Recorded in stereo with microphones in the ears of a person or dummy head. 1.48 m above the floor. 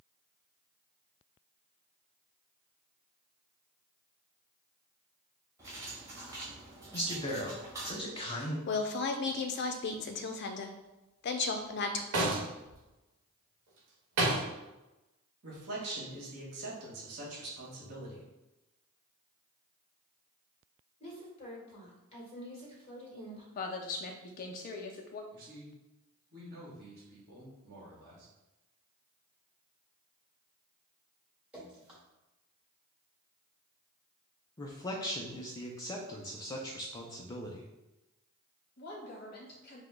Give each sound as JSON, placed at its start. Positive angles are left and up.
{"t": 5.6, "sound": "cutlery clinking", "side_deg": -15, "distance_m": 1.4}
{"t": 6.9, "sound": "a man speaking", "side_deg": 25, "distance_m": 0.8}
{"t": 8.7, "sound": "a woman speaking", "side_deg": 60, "distance_m": 0.5}
{"t": 12.1, "sound": "a door slam", "side_deg": -65, "distance_m": 1.4}
{"t": 15.4, "sound": "a man speaking", "side_deg": -55, "distance_m": 1.3}
{"t": 21.0, "sound": "a woman speaking", "side_deg": 35, "distance_m": 1.8}
{"t": 23.6, "sound": "a woman speaking", "side_deg": 50, "distance_m": 0.5}
{"t": 25.3, "sound": "a man speaking", "side_deg": -55, "distance_m": 1.9}
{"t": 31.5, "sound": "dripping", "side_deg": -5, "distance_m": 1.5}
{"t": 34.6, "sound": "a man speaking", "side_deg": 25, "distance_m": 0.5}
{"t": 38.8, "sound": "a woman speaking", "side_deg": 55, "distance_m": 1.4}